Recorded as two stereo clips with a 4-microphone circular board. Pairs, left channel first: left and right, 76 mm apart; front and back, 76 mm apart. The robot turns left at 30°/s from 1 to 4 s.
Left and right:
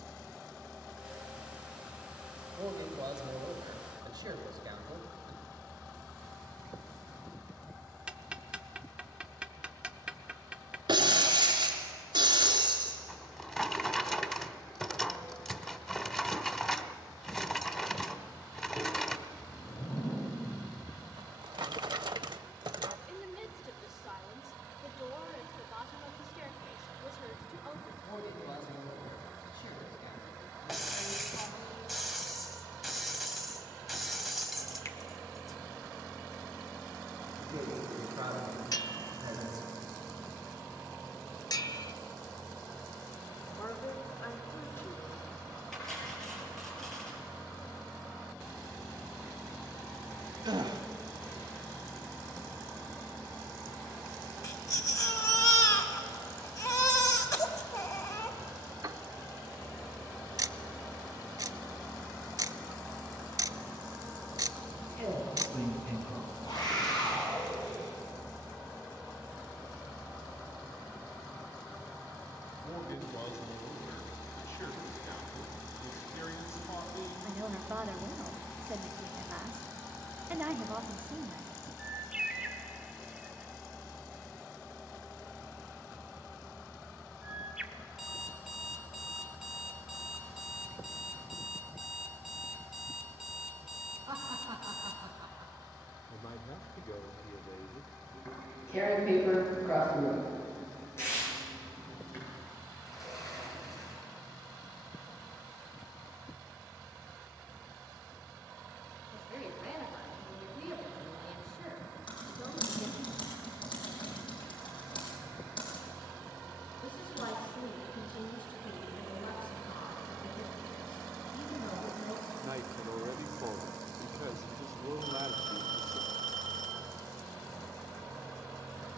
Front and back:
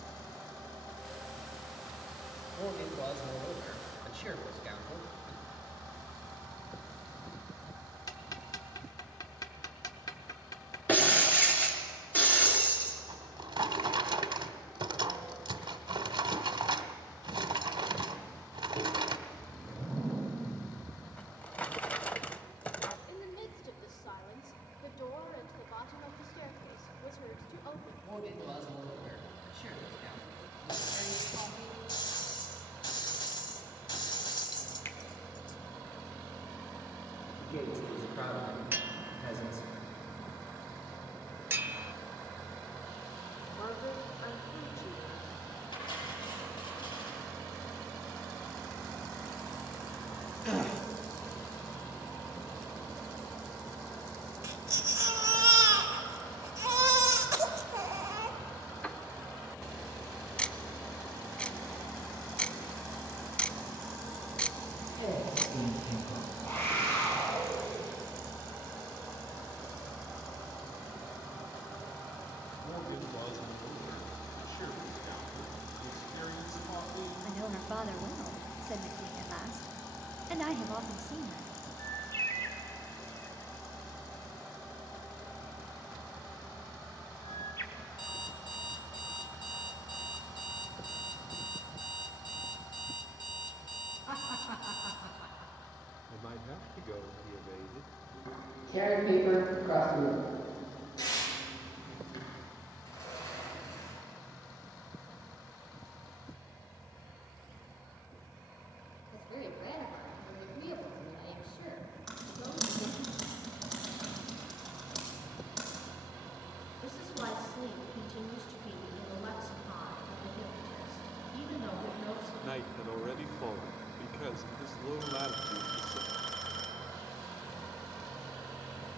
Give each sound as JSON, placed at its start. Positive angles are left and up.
{"t": 2.5, "sound": "a man speaking", "azimuth_deg": -50, "distance_m": 2.5}
{"t": 8.1, "sound": "ticking", "azimuth_deg": -15, "distance_m": 0.8}
{"t": 10.9, "sound": "breaking glass", "azimuth_deg": -70, "distance_m": 3.0}
{"t": 13.1, "sound": "a drawer", "azimuth_deg": 175, "distance_m": 1.1}
{"t": 19.3, "sound": "a whoosh", "azimuth_deg": 85, "distance_m": 8.0}
{"t": 21.2, "sound": "a drawer", "azimuth_deg": -70, "distance_m": 0.6}
{"t": 23.1, "sound": "a woman speaking", "azimuth_deg": -5, "distance_m": 1.6}
{"t": 28.0, "sound": "a man speaking", "azimuth_deg": 95, "distance_m": 5.0}
{"t": 30.7, "sound": "breaking glass", "azimuth_deg": 0, "distance_m": 1.9}
{"t": 34.9, "sound": "a finger snap", "azimuth_deg": 50, "distance_m": 1.3}
{"t": 37.3, "sound": "a man speaking", "azimuth_deg": -45, "distance_m": 4.0}
{"t": 38.7, "sound": "a bell", "azimuth_deg": 120, "distance_m": 0.6}
{"t": 43.5, "sound": "a woman speaking", "azimuth_deg": 40, "distance_m": 1.6}
{"t": 45.7, "sound": "cutlery clinking", "azimuth_deg": 5, "distance_m": 6.5}
{"t": 50.4, "sound": "a gasp", "azimuth_deg": -85, "distance_m": 1.5}
{"t": 54.4, "sound": "a baby crying", "azimuth_deg": 130, "distance_m": 1.8}
{"t": 58.8, "sound": "a piano", "azimuth_deg": -75, "distance_m": 0.8}
{"t": 60.4, "sound": "ticking", "azimuth_deg": -70, "distance_m": 0.5}
{"t": 64.9, "sound": "a man speaking", "azimuth_deg": 25, "distance_m": 6.5}
{"t": 66.4, "sound": "a scream", "azimuth_deg": 60, "distance_m": 4.5}
{"t": 72.6, "sound": "a man speaking", "azimuth_deg": 40, "distance_m": 3.0}
{"t": 77.2, "sound": "a woman speaking", "azimuth_deg": -100, "distance_m": 1.2}
{"t": 81.8, "sound": "a bird", "azimuth_deg": -20, "distance_m": 1.4}
{"t": 87.9, "sound": "an alarm clock", "azimuth_deg": -5, "distance_m": 3.5}
{"t": 94.1, "sound": "laughter", "azimuth_deg": -55, "distance_m": 2.5}
{"t": 96.1, "sound": "a man speaking", "azimuth_deg": 70, "distance_m": 1.4}
{"t": 98.1, "sound": "tearing paper", "azimuth_deg": 35, "distance_m": 9.5}
{"t": 102.8, "sound": "a sliding door", "azimuth_deg": 50, "distance_m": 6.5}
{"t": 109.1, "sound": "a woman speaking", "azimuth_deg": 5, "distance_m": 5.0}
{"t": 112.1, "sound": "typing on a keyboard", "azimuth_deg": 85, "distance_m": 6.0}
{"t": 116.8, "sound": "a woman speaking", "azimuth_deg": 90, "distance_m": 6.0}
{"t": 122.4, "sound": "a man speaking", "azimuth_deg": -95, "distance_m": 1.0}
{"t": 125.0, "sound": "a phone ringing", "azimuth_deg": 85, "distance_m": 1.3}